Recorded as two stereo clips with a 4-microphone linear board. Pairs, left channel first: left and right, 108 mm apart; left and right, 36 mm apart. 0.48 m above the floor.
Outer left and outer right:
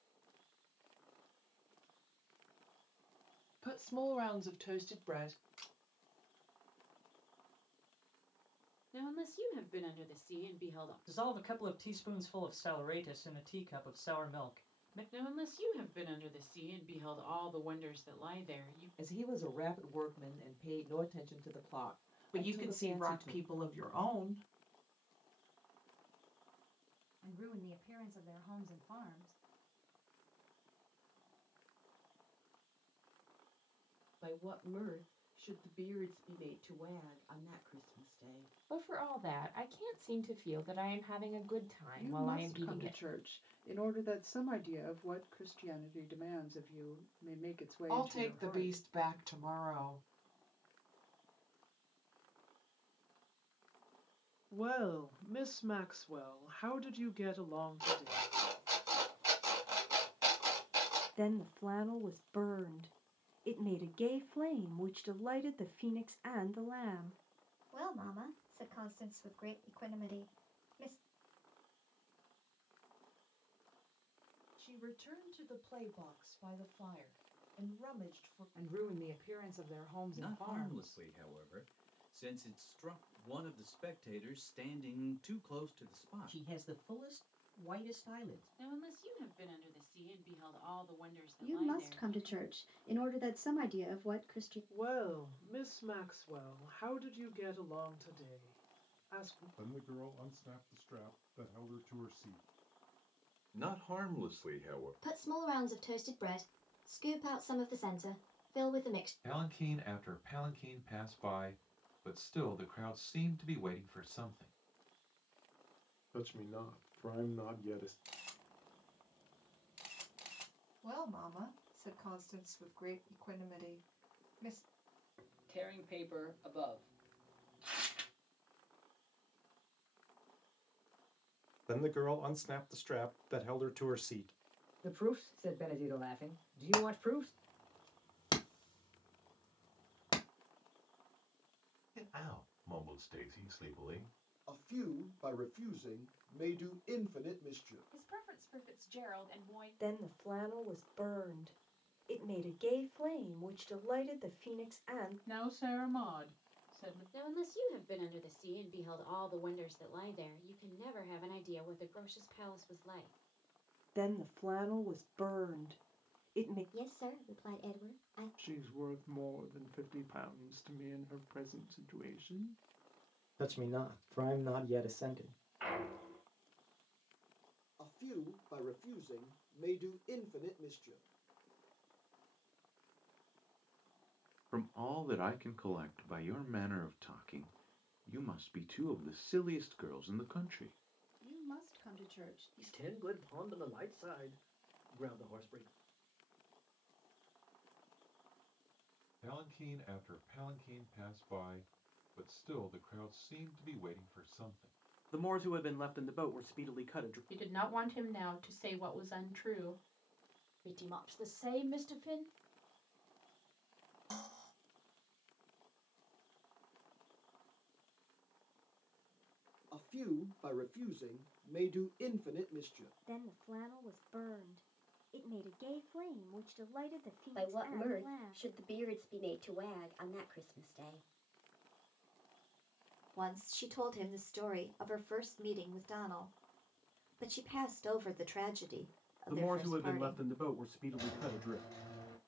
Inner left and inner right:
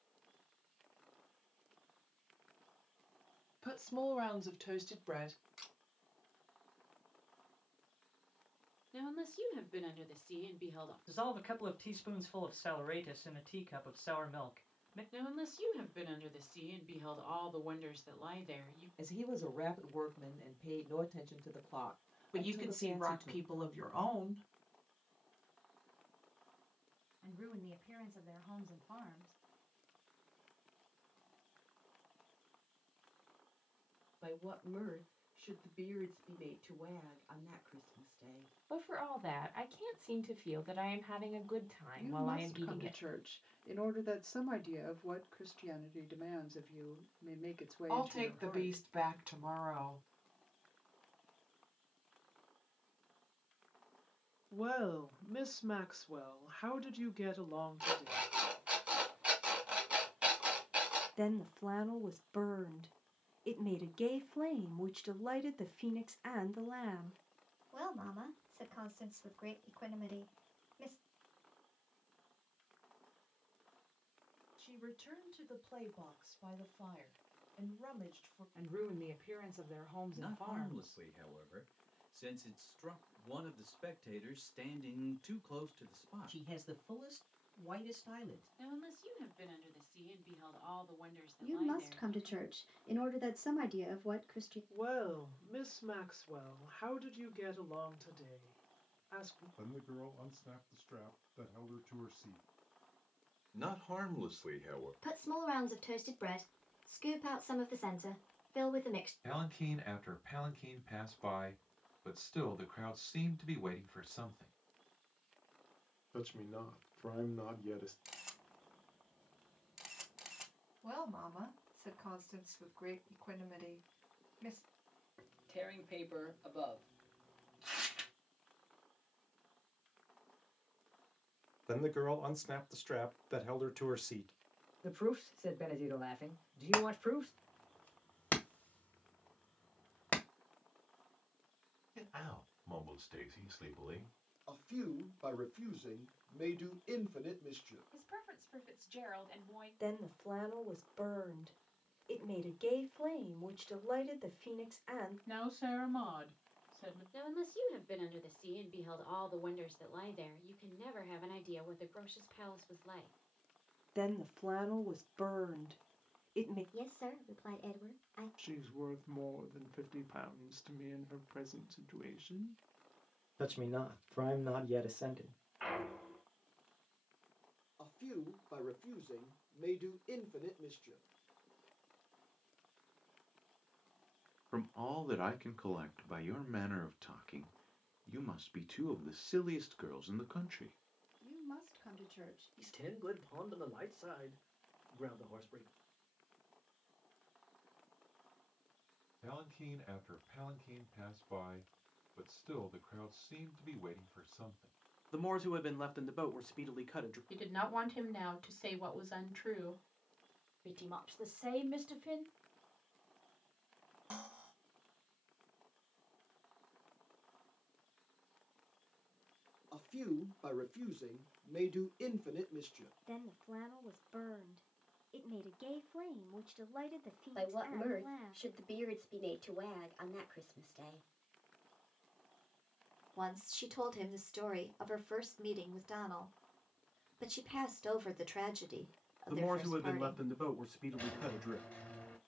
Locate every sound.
3.6 s a woman speaking: 20° left (ahead or behind), 0.9 m; by 5.4 s 25° right (ahead or behind), 1.3 m
5.6 s a camera shutter: 10° right (ahead or behind), 3 m
8.9 s a woman speaking: 25° left (ahead or behind), 1.1 m
11.1 s a man speaking: 40° left (ahead or behind), 1.6 m
15.1 s a woman speaking: 15° right (ahead or behind), 1.4 m
19.0 s a woman speaking: 10° left (ahead or behind), 0.8 m
22.3 s a woman speaking: 5° left (ahead or behind), 2 m
27.2 s a woman speaking: 25° right (ahead or behind), 2.5 m
34.2 s a woman speaking: 20° right (ahead or behind), 2.0 m
38.7 s a woman speaking: 30° right (ahead or behind), 1.4 m
42.0 s a woman speaking: 20° left (ahead or behind), 1.0 m
47.9 s a woman speaking: 35° right (ahead or behind), 1.6 m
54.5 s a woman speaking: 10° left (ahead or behind), 0.8 m
57.8 s an alarm clock: 30° right (ahead or behind), 1.6 m
61.2 s a woman speaking: 15° right (ahead or behind), 0.7 m
67.7 s a woman speaking: 15° right (ahead or behind), 3 m
74.6 s a woman speaking: 20° right (ahead or behind), 3.5 m
78.5 s a woman speaking: 25° right (ahead or behind), 1.0 m
80.2 s a man speaking: 5° right (ahead or behind), 1.3 m
86.3 s a man speaking: 10° right (ahead or behind), 2.5 m
88.6 s a woman speaking: 10° right (ahead or behind), 3 m
91.4 s a woman speaking: 15° right (ahead or behind), 1.7 m
94.7 s a woman speaking: 25° left (ahead or behind), 1.1 m
99.6 s a man speaking: 20° right (ahead or behind), 2.5 m
103.5 s a man speaking: 20° right (ahead or behind), 1.0 m
105.0 s a woman speaking: 45° left (ahead or behind), 1.6 m
109.2 s a man speaking: 15° left (ahead or behind), 1.7 m
116.1 s a man speaking: 20° left (ahead or behind), 0.8 m
118.0 s a camera shutter: 10° right (ahead or behind), 1.4 m
120.8 s a woman speaking: 35° right (ahead or behind), 2 m
125.2 s tearing paper: 10° right (ahead or behind), 1.1 m
131.7 s a man speaking: 5° left (ahead or behind), 1.0 m
134.8 s a man speaking: 15° right (ahead or behind), 2 m
136.7 s hammering: 50° left (ahead or behind), 1.1 m
141.9 s a man speaking: 25° right (ahead or behind), 3 m
144.5 s a man speaking: 25° right (ahead or behind), 2 m
147.9 s a woman speaking: 25° right (ahead or behind), 3 m
149.8 s a woman speaking: centre (ahead or behind), 1.5 m
155.3 s a woman speaking: 10° right (ahead or behind), 3 m
157.1 s a woman speaking: 35° left (ahead or behind), 1.4 m
163.9 s a woman speaking: 25° right (ahead or behind), 0.7 m
166.7 s a woman speaking: 40° left (ahead or behind), 1.1 m
168.4 s a woman speaking: 20° right (ahead or behind), 0.7 m
173.4 s a man speaking: 25° right (ahead or behind), 1.1 m
175.6 s a clunk: 10° right (ahead or behind), 1.4 m
177.8 s a man speaking: 35° left (ahead or behind), 1.0 m
184.5 s a man speaking: 15° right (ahead or behind), 0.7 m
191.2 s a woman speaking: centre (ahead or behind), 3.5 m
192.6 s a man speaking: 10° right (ahead or behind), 1.2 m
199.2 s a man speaking: 20° right (ahead or behind), 3 m
205.1 s a man speaking: 20° left (ahead or behind), 0.7 m
207.3 s a woman speaking: 15° left (ahead or behind), 1.5 m
210.7 s a woman speaking: 35° right (ahead or behind), 1.4 m
214.1 s cutlery clinking: 40° right (ahead or behind), 1.7 m
219.7 s a man speaking: 15° right (ahead or behind), 1.0 m
223.1 s a woman speaking: 25° right (ahead or behind), 0.8 m
227.3 s a woman speaking: 5° right (ahead or behind), 2 m
233.2 s a woman speaking: 20° right (ahead or behind), 1.1 m
239.3 s a man speaking: 15° right (ahead or behind), 2.5 m
240.9 s a squeak: 35° left (ahead or behind), 1.4 m